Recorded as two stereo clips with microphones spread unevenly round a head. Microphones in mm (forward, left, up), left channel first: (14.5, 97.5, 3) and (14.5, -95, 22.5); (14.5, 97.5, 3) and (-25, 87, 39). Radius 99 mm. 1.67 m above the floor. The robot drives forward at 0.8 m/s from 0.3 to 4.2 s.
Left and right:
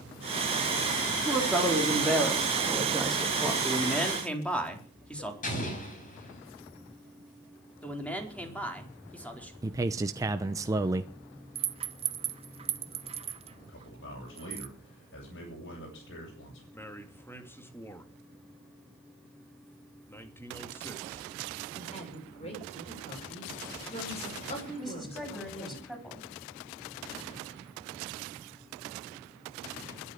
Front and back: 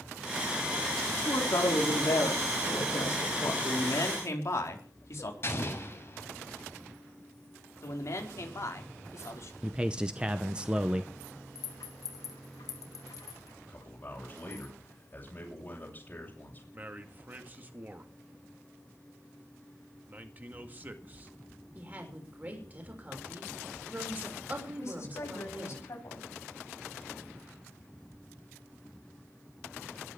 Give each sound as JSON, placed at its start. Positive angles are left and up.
{"t": 1.1, "sound": "a woman speaking", "azimuth_deg": 0, "distance_m": 4.5}
{"t": 3.6, "sound": "a man speaking", "azimuth_deg": 5, "distance_m": 4.5}
{"t": 5.4, "sound": "an explosion", "azimuth_deg": 40, "distance_m": 7.5}
{"t": 7.8, "sound": "a man speaking", "azimuth_deg": 5, "distance_m": 4.5}
{"t": 9.6, "sound": "a man speaking", "azimuth_deg": -160, "distance_m": 0.8}
{"t": 11.6, "sound": "a rattle", "azimuth_deg": -35, "distance_m": 1.0}
{"t": 13.7, "sound": "a man speaking", "azimuth_deg": 55, "distance_m": 7.0}
{"t": 16.7, "sound": "a man speaking", "azimuth_deg": 170, "distance_m": 2.0}
{"t": 21.8, "sound": "a woman speaking", "azimuth_deg": 150, "distance_m": 6.0}
{"t": 24.8, "sound": "a woman speaking", "azimuth_deg": 0, "distance_m": 9.5}